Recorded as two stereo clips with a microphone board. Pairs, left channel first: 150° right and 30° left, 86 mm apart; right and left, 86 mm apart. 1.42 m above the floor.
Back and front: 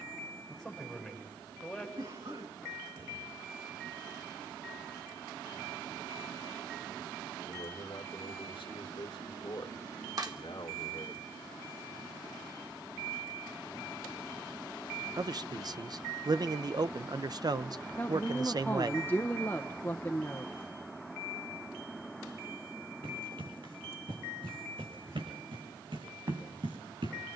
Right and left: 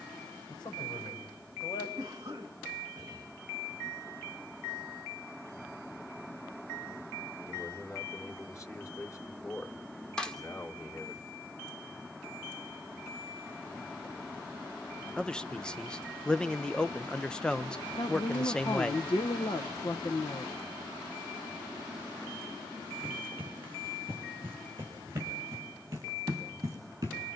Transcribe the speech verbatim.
Something remaining. Go ahead. He would have not been able to see his face before, but now he hit it. Other species, living in the open under stones, work in the same way. We dearly love Fluff and Nerd.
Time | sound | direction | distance
0.5 | a man speaking | 65° right | 6.5 m
2.0 | a cough | 50° left | 2.5 m
7.5 | a man speaking | 145° right | 1.8 m
10.2 | a clap | 10° right | 3 m
15.2 | a man speaking | 10° right | 0.6 m
18.0 | a woman speaking | 85° right | 0.9 m
23.0 | running footsteps | 20° left | 7 m